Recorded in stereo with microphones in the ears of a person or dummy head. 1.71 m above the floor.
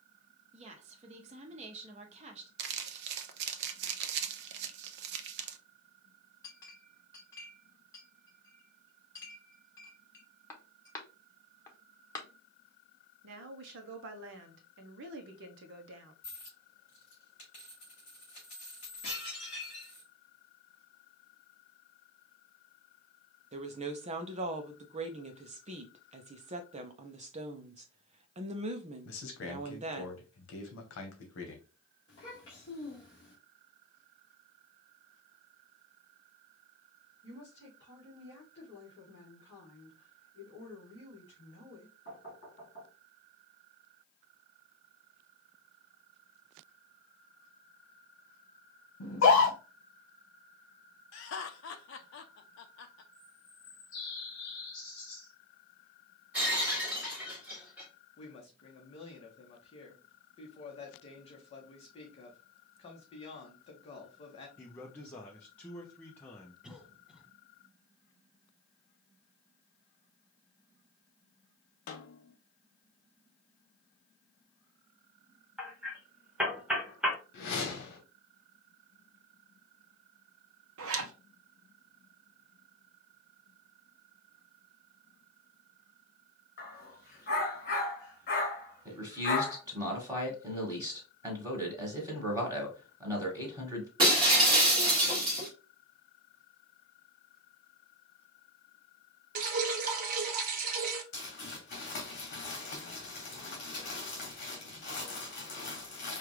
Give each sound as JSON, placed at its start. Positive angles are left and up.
{"t": 0.5, "sound": "a woman speaking", "side_deg": -35, "distance_m": 1.1}
{"t": 2.6, "sound": "crumpling", "side_deg": -55, "distance_m": 0.6}
{"t": 6.4, "sound": "a clink", "side_deg": 25, "distance_m": 0.9}
{"t": 13.2, "sound": "a woman speaking", "side_deg": -55, "distance_m": 0.7}
{"t": 16.2, "sound": "a dropped coin", "side_deg": 35, "distance_m": 3.0}
{"t": 19.0, "sound": "dishes clattering", "side_deg": 35, "distance_m": 2.5}
{"t": 23.5, "sound": "a woman speaking", "side_deg": -30, "distance_m": 0.6}
{"t": 29.1, "sound": "a man speaking", "side_deg": 70, "distance_m": 1.2}
{"t": 32.1, "sound": "a child speaking", "side_deg": 30, "distance_m": 1.8}
{"t": 37.2, "sound": "a woman speaking", "side_deg": 30, "distance_m": 2.0}
{"t": 42.0, "sound": "knocking", "side_deg": 45, "distance_m": 3.0}
{"t": 49.0, "sound": "a scream", "side_deg": 65, "distance_m": 1.4}
{"t": 51.1, "sound": "laughter", "side_deg": 65, "distance_m": 0.7}
{"t": 53.1, "sound": "a bird", "side_deg": 45, "distance_m": 0.9}
{"t": 56.3, "sound": "breaking glass", "side_deg": -5, "distance_m": 1.4}
{"t": 58.2, "sound": "a woman speaking", "side_deg": 30, "distance_m": 1.2}
{"t": 64.6, "sound": "a man speaking", "side_deg": 10, "distance_m": 0.7}
{"t": 66.6, "sound": "a cough", "side_deg": 0, "distance_m": 1.0}
{"t": 71.9, "sound": "a snare drum", "side_deg": 50, "distance_m": 0.6}
{"t": 75.6, "sound": "hammering", "side_deg": -5, "distance_m": 0.8}
{"t": 77.3, "sound": "a whoosh", "side_deg": 55, "distance_m": 1.2}
{"t": 80.8, "sound": "a zipper", "side_deg": -80, "distance_m": 0.8}
{"t": 86.6, "sound": "a dog barking", "side_deg": 40, "distance_m": 1.9}
{"t": 88.8, "sound": "a man speaking", "side_deg": -15, "distance_m": 1.4}
{"t": 94.0, "sound": "breaking glass", "side_deg": -20, "distance_m": 1.3}
{"t": 99.3, "sound": "dripping", "side_deg": -45, "distance_m": 0.9}
{"t": 101.1, "sound": "crumpling", "side_deg": 35, "distance_m": 2.0}